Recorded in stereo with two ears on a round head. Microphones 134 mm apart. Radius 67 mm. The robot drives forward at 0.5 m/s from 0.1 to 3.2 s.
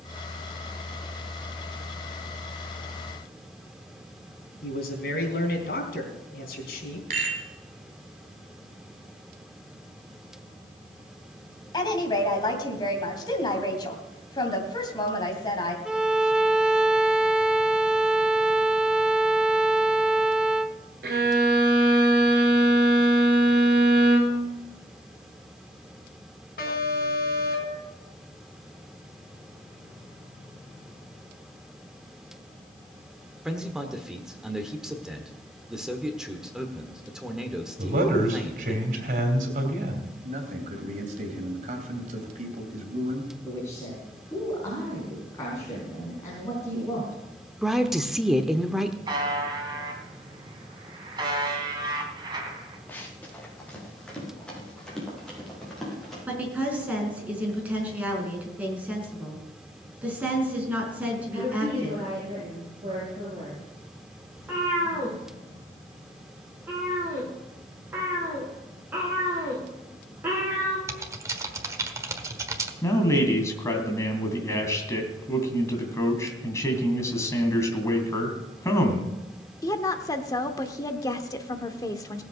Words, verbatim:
"He was a very learned doctor," answered she. "At any rate, I liked him very much, didn't I, Rachel? From the first moment I said I... Frenzied by defeat under heaps of dead, the Soviet troops opened a tornado steam letters plane. Change hands again. Nothing could reinstate him in the confidence of the people his ruin. Which said, "Who are you, Parshman, and what do you want?" Bribed to see it in the right... But because sense is in potentiality to things sensible, the sense is not said to be active. Word for word. Ow! Ow! Ow! Ow! Ow! "Now, ladies," cried the man with the ash stick, looking into the coach and shaking Missus Sanders to wake her. "Come." He had not said so, but he had guessed it from her face when she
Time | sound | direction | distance
4.6 | a man speaking | 75° left (ahead or behind) | 4 m
7.1 | a rattle | 50° right (ahead or behind) | 3.5 m
11.7 | a woman speaking | 30° left (ahead or behind) | 3 m
15.8 | a violin | 5° right (ahead or behind) | 0.6 m
21.0 | a violin | 70° right (ahead or behind) | 3 m
26.6 | an alarm | 70° left (ahead or behind) | 4.5 m
33.5 | a man speaking | 5° right (ahead or behind) | 1.3 m
37.8 | a man speaking | 60° right (ahead or behind) | 2.5 m
40.2 | a man speaking | 50° right (ahead or behind) | 3 m
43.4 | a man speaking | 20° left (ahead or behind) | 5 m
47.6 | a woman speaking | centre (ahead or behind) | 0.7 m
49.1 | a buzzer | 30° right (ahead or behind) | 2.5 m
52.9 | running footsteps | 10° left (ahead or behind) | 3.5 m
56.3 | a woman speaking | 10° right (ahead or behind) | 4.5 m
61.3 | a woman speaking | 30° right (ahead or behind) | 6.5 m
64.3 | a cat meowing | 15° right (ahead or behind) | 7.5 m
70.9 | typing on a keyboard | 20° right (ahead or behind) | 1.4 m
72.8 | a man speaking | 20° left (ahead or behind) | 3 m
79.6 | a woman speaking | 25° left (ahead or behind) | 1.1 m